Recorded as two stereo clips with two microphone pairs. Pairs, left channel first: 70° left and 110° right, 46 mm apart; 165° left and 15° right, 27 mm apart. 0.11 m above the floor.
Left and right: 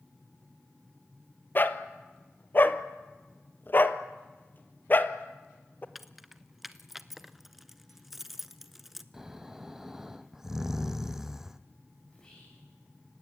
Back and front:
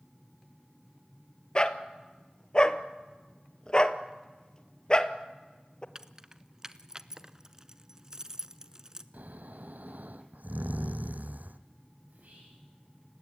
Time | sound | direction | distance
1.6 | a dog barking | 110° left | 1.0 m
6.0 | keys jangling | 30° right | 0.7 m
9.1 | snoring | 30° right | 1.0 m
12.1 | whispering | straight ahead | 5.5 m